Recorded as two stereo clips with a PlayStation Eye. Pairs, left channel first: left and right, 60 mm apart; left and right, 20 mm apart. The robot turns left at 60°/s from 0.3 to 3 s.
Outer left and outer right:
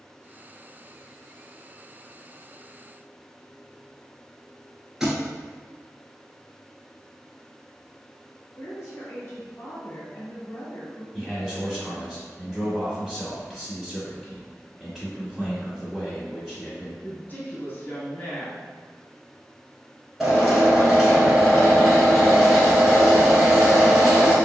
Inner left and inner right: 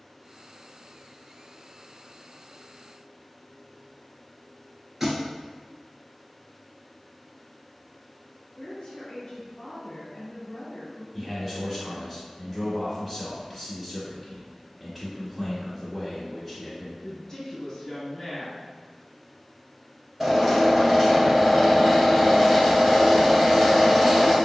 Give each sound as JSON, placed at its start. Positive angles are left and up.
{"t": 5.0, "sound": "a thud", "side_deg": -10, "distance_m": 1.1}
{"t": 8.6, "sound": "a woman speaking", "side_deg": 35, "distance_m": 1.4}
{"t": 11.1, "sound": "a man speaking", "side_deg": -5, "distance_m": 1.0}
{"t": 17.0, "sound": "a woman speaking", "side_deg": 35, "distance_m": 1.5}
{"t": 20.2, "sound": "a drill", "side_deg": -5, "distance_m": 1.6}